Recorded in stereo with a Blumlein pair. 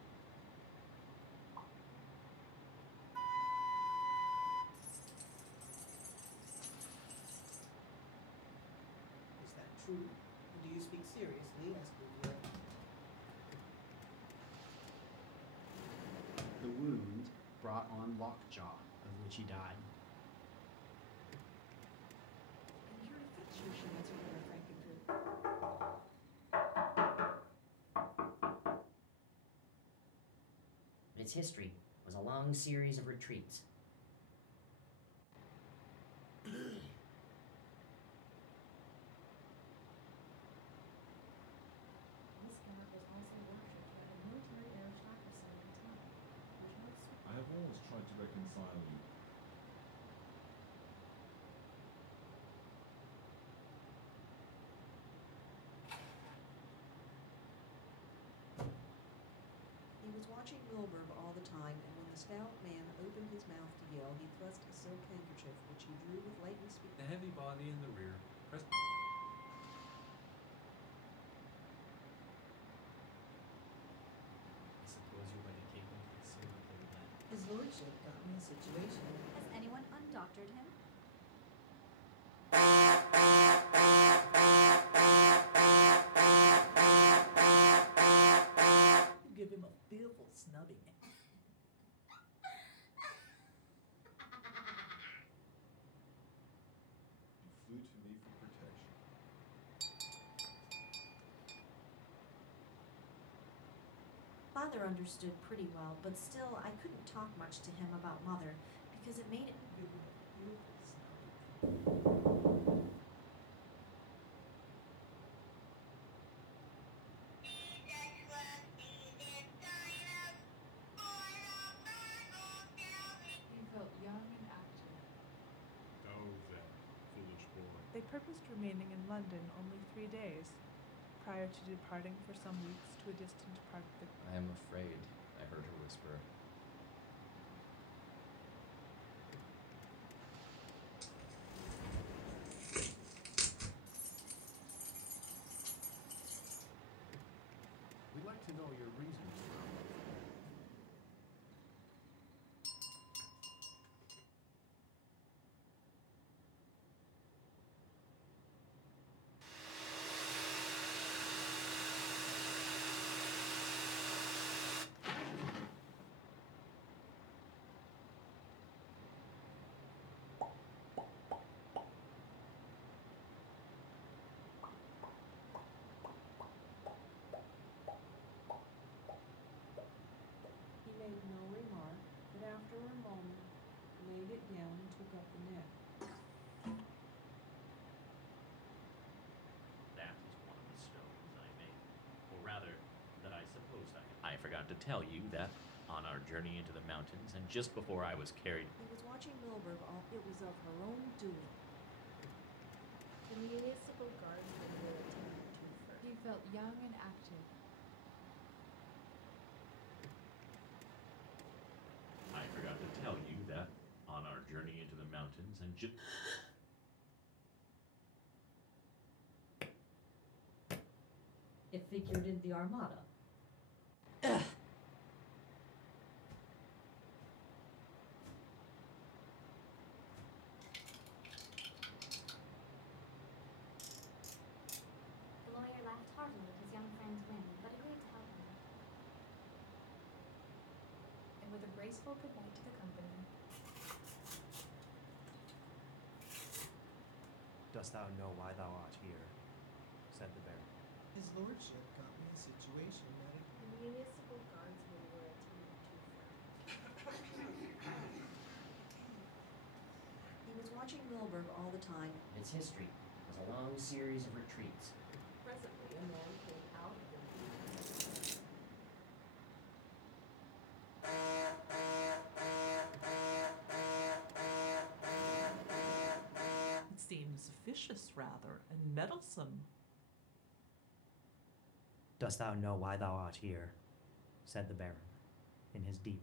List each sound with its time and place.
1.6 s a pop: 25° right, 1.6 m
3.1 s a flute: 15° right, 0.9 m
4.7 s keys jangling: 30° left, 1.7 m
9.4 s a man speaking: 45° left, 1.4 m
12.2 s a clunk: 30° right, 0.7 m
16.6 s a man speaking: straight ahead, 1.3 m
22.9 s a woman speaking: 20° left, 2.5 m
25.1 s knocking: 55° left, 0.8 m
31.1 s a man speaking: 65° left, 0.9 m
36.4 s a cough: 5° left, 1.0 m
42.4 s a woman speaking: 60° right, 1.0 m
47.2 s a man speaking: 60° right, 0.7 m
55.8 s a splash: 50° left, 2.5 m
58.6 s a whoosh: 5° right, 2.5 m
60.0 s a woman speaking: 35° left, 1.0 m
67.0 s a man speaking: 25° left, 1.3 m
68.7 s a piano: 45° left, 1.8 m
74.8 s a man speaking: 15° right, 1.2 m
77.3 s a man speaking: 10° left, 2.0 m
79.3 s a woman speaking: 10° right, 1.0 m
82.5 s an alarm: 65° right, 0.8 m
89.2 s a man speaking: 15° left, 1.4 m
91.0 s a giggle: 60° left, 2 m
97.4 s a man speaking: 10° left, 1.8 m
99.8 s a bell: 30° right, 0.7 m
104.5 s a woman speaking: 35° left, 1.4 m
109.6 s a man speaking: 55° right, 1.3 m
111.6 s knocking: 55° right, 0.6 m
117.4 s singing: 5° right, 1.6 m
123.5 s a woman speaking: 45° left, 1.8 m
126.0 s a man speaking: 55° left, 0.7 m
127.9 s a woman speaking: 5° left, 0.6 m
134.2 s a man speaking: 45° left, 0.9 m
141.0 s tearing paper: 5° right, 2.5 m
143.9 s keys jangling: 50° left, 2.5 m
148.1 s a man speaking: 40° left, 0.6 m
150.1 s a squeak: 65° left, 1.8 m
152.6 s a bell: 60° left, 1.3 m
159.4 s a hair dryer: 15° right, 0.8 m
164.9 s a zipper: 20° left, 0.7 m
170.4 s a pop: 45° right, 0.9 m
174.6 s a pop: 50° left, 2 m
180.8 s a woman speaking: 20° right, 1.4 m
186.0 s a toilet flushing: 5° left, 0.6 m
190.0 s a man speaking: 15° right, 1.5 m
194.2 s a man speaking: 5° left, 0.7 m
198.8 s a woman speaking: 10° left, 0.6 m
200.1 s a woman speaking: 35° right, 0.6 m
203.3 s a woman speaking: 65° right, 0.6 m
206.0 s a woman speaking: 55° right, 0.5 m
212.3 s a man speaking: 5° left, 1.2 m
216.0 s a gasp: 5° left, 2.5 m
219.6 s a clap: 35° left, 0.8 m
221.7 s a man speaking: 25° left, 1.8 m
224.2 s a gasp: 10° left, 0.8 m
226.3 s a whoosh: 45° left, 1.2 m
230.6 s a crack: straight ahead, 2.5 m
233.8 s cutlery clinking: straight ahead, 2.5 m
235.4 s a woman speaking: 45° left, 1.7 m
241.4 s a woman speaking: 10° left, 2 m
243.5 s tearing paper: 10° right, 2 m
247.7 s a man speaking: 25° right, 0.8 m
251.2 s a man speaking: 65° right, 0.7 m
253.6 s a woman speaking: 5° left, 1.9 m
256.5 s throat clearing: 5° right, 2.0 m
260.5 s a woman speaking: 25° left, 1.5 m
262.3 s a man speaking: 40° right, 1.4 m
265.4 s a woman speaking: 35° right, 1.4 m
267.7 s crushing: 20° right, 0.8 m
271.0 s an alarm: 60° left, 1.0 m
276.9 s a woman speaking: 45° right, 0.8 m
282.2 s a man speaking: 10° left, 0.8 m